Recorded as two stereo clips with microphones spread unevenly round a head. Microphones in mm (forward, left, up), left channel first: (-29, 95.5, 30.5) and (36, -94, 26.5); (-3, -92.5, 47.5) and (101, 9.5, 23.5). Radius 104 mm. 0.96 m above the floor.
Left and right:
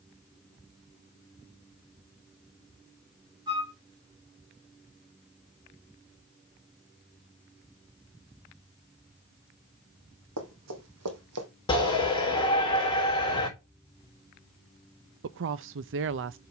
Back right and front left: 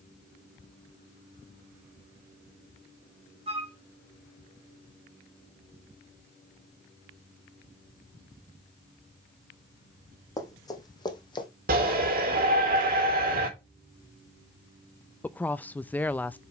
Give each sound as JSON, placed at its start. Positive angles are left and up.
{"t": 3.5, "sound": "a flute", "azimuth_deg": 0, "distance_m": 2.5}
{"t": 10.4, "sound": "running footsteps", "azimuth_deg": -75, "distance_m": 3.5}
{"t": 11.7, "sound": "a shout", "azimuth_deg": 40, "distance_m": 3.5}
{"t": 15.2, "sound": "a woman speaking", "azimuth_deg": -50, "distance_m": 0.5}